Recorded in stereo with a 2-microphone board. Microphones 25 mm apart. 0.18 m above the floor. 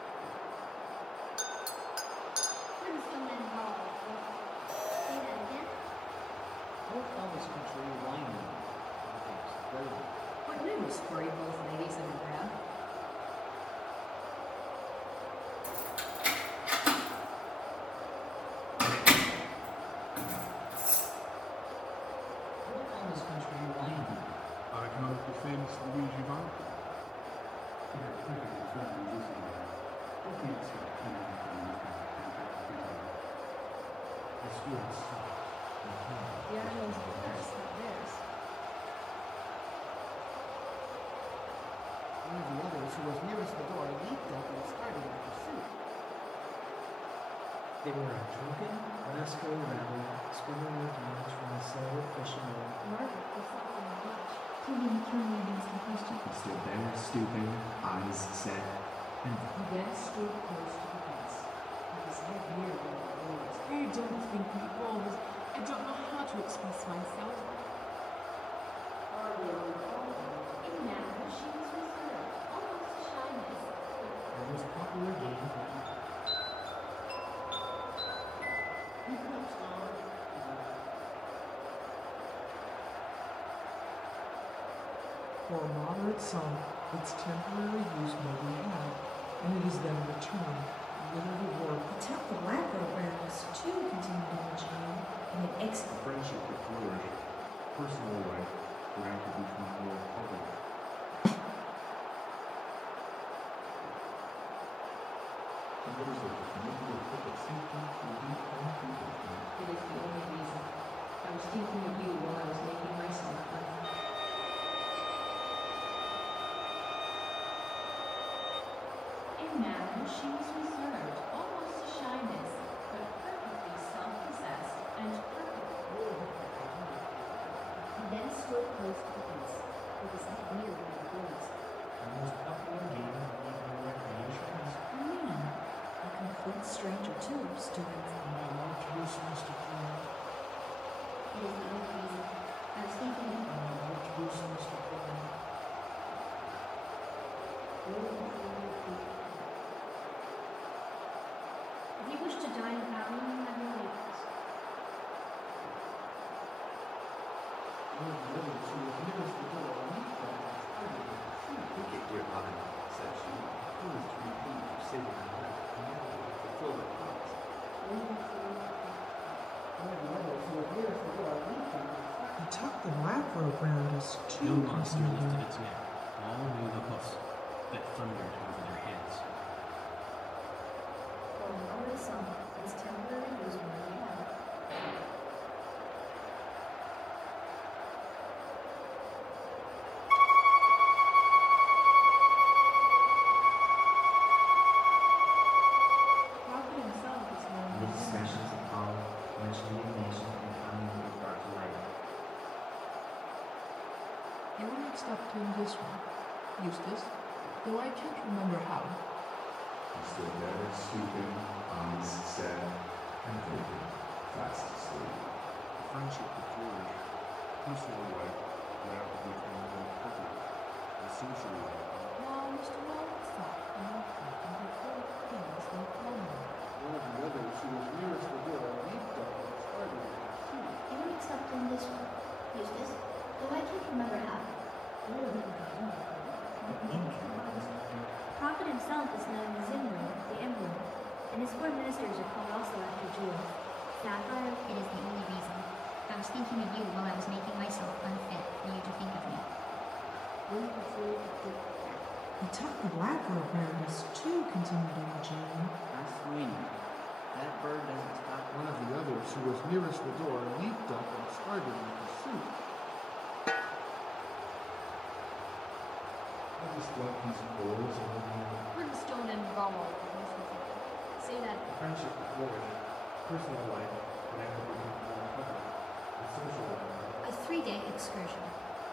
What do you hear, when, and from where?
1.4 s a clink: 35° right (ahead or behind), 1.1 m
2.8 s a woman speaking: 70° right (ahead or behind), 4 m
4.7 s an alarm: 40° right (ahead or behind), 3.5 m
6.9 s a man speaking: 55° right (ahead or behind), 4.5 m
10.5 s a woman speaking: 25° left (ahead or behind), 1.7 m
15.6 s keys jangling: 80° right, 4.5 m
22.6 s a man speaking: 25° left (ahead or behind), 6 m
24.7 s a man speaking: 50° right (ahead or behind), 1.6 m
27.9 s a man speaking: 25° left (ahead or behind), 3 m
34.4 s a man speaking: 70° right (ahead or behind), 3.5 m
36.5 s a woman speaking: 10° left (ahead or behind), 2.5 m
42.2 s a man speaking: 10° right (ahead or behind), 1.1 m
47.8 s a man speaking: 55° right (ahead or behind), 2.5 m
52.8 s a woman speaking: 65° right (ahead or behind), 4 m
54.6 s a woman speaking: 40° left (ahead or behind), 3 m
56.2 s a man speaking: 30° left (ahead or behind), 1.4 m
59.5 s a woman speaking: 30° right (ahead or behind), 6.5 m
63.7 s a woman speaking: 35° right (ahead or behind), 1.5 m
69.1 s a woman speaking: 10° right (ahead or behind), 4.5 m
70.6 s a woman speaking: 50° right (ahead or behind), 5.5 m
74.3 s a man speaking: 40° left (ahead or behind), 2 m
75.8 s a chime: 75° right (ahead or behind), 3 m
79.1 s a man speaking: 10° left (ahead or behind), 4.5 m
85.5 s a woman speaking: 20° left (ahead or behind), 1.6 m
91.9 s a woman speaking: 5° right (ahead or behind), 6 m
95.9 s a man speaking: 70° right (ahead or behind), 5 m
101.2 s a snare drum: 10° left (ahead or behind), 0.7 m
105.8 s a man speaking: 5° right (ahead or behind), 2.5 m
109.6 s a woman speaking: 45° right (ahead or behind), 6 m
113.8 s a violin: 30° right (ahead or behind), 1.4 m
119.4 s a woman speaking: 30° left (ahead or behind), 5 m
125.9 s a man speaking: 50° right (ahead or behind), 2.5 m
128.0 s a woman speaking: 60° right (ahead or behind), 5 m
132.0 s a man speaking: 60° right (ahead or behind), 3.5 m
134.9 s a woman speaking: 10° right (ahead or behind), 2 m
138.2 s a man speaking: 30° left (ahead or behind), 1.5 m
141.3 s a woman speaking: 15° right (ahead or behind), 4 m
143.4 s a man speaking: 60° right (ahead or behind), 3 m
147.8 s a woman speaking: 35° left (ahead or behind), 7.5 m
152.0 s a woman speaking: 45° right (ahead or behind), 2.5 m
157.9 s a man speaking: 30° left (ahead or behind), 6.5 m
161.7 s a man speaking: 5° right (ahead or behind), 3 m
167.8 s a woman speaking: 15° left (ahead or behind), 3.5 m
169.8 s a man speaking: 35° right (ahead or behind), 5.5 m
172.4 s a woman speaking: 40° left (ahead or behind), 1.4 m
174.4 s a man speaking: 35° left (ahead or behind), 1.4 m
181.4 s a woman speaking: 25° right (ahead or behind), 3 m
184.7 s a gunshot: 25° right (ahead or behind), 5.5 m
190.1 s a violin: 5° right (ahead or behind), 0.6 m
196.3 s a woman speaking: 70° right (ahead or behind), 4 m
197.7 s a man speaking: 70° right (ahead or behind), 4 m
204.6 s a woman speaking: 5° right (ahead or behind), 1.2 m
209.9 s a man speaking: 10° right (ahead or behind), 4 m
215.8 s a man speaking: 5° left (ahead or behind), 1.4 m
222.2 s a woman speaking: 10° right (ahead or behind), 1.1 m
226.8 s a man speaking: 65° right (ahead or behind), 3.5 m
230.9 s a woman speaking: 10° right (ahead or behind), 5.5 m
235.1 s a man speaking: 10° left (ahead or behind), 2.5 m
236.7 s a man speaking: 40° left (ahead or behind), 3.5 m
238.3 s a woman speaking: 30° left (ahead or behind), 1.4 m
244.7 s a woman speaking: 50° left (ahead or behind), 1.5 m
250.5 s a woman speaking: 10° right (ahead or behind), 1.2 m
252.4 s a woman speaking: 5° left (ahead or behind), 1.3 m
255.9 s a man speaking: 45° right (ahead or behind), 2 m
258.5 s a man speaking: 15° left (ahead or behind), 1.3 m
263.5 s a snare drum: 60° left (ahead or behind), 0.7 m
266.6 s a man speaking: 50° right (ahead or behind), 6 m
268.8 s a woman speaking: 5° right (ahead or behind), 1.3 m
271.7 s a man speaking: 70° right (ahead or behind), 6.5 m
277.2 s a woman speaking: 10° right (ahead or behind), 1.7 m